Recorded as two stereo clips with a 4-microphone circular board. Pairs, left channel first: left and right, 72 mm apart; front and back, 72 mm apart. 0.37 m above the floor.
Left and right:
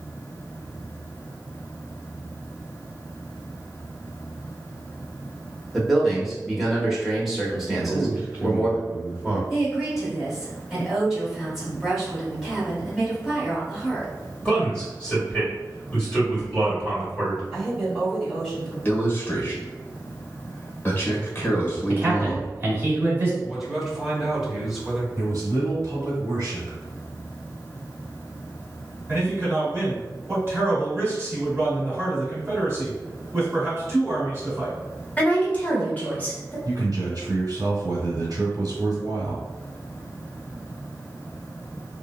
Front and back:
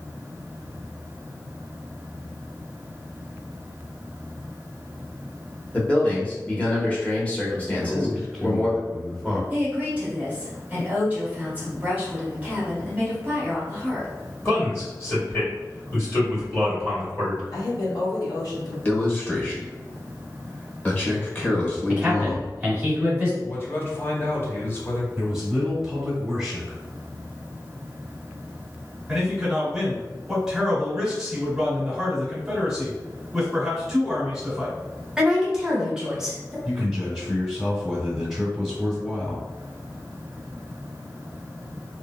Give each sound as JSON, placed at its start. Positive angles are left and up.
{"t": 5.7, "sound": "a man speaking", "azimuth_deg": -10, "distance_m": 0.8}
{"t": 7.7, "sound": "a man speaking", "azimuth_deg": -85, "distance_m": 0.9}
{"t": 9.5, "sound": "a woman speaking", "azimuth_deg": -170, "distance_m": 1.4}
{"t": 14.4, "sound": "a man speaking", "azimuth_deg": 15, "distance_m": 1.9}
{"t": 17.5, "sound": "a woman speaking", "azimuth_deg": 5, "distance_m": 1.7}
{"t": 18.9, "sound": "a man speaking", "azimuth_deg": 45, "distance_m": 1.1}
{"t": 21.9, "sound": "a man speaking", "azimuth_deg": -120, "distance_m": 1.3}
{"t": 23.4, "sound": "a man speaking", "azimuth_deg": -10, "distance_m": 0.9}
{"t": 25.2, "sound": "a man speaking", "azimuth_deg": -100, "distance_m": 1.3}
{"t": 29.1, "sound": "a man speaking", "azimuth_deg": -105, "distance_m": 1.6}
{"t": 35.2, "sound": "a woman speaking", "azimuth_deg": 110, "distance_m": 1.0}
{"t": 36.6, "sound": "a man speaking", "azimuth_deg": -85, "distance_m": 1.5}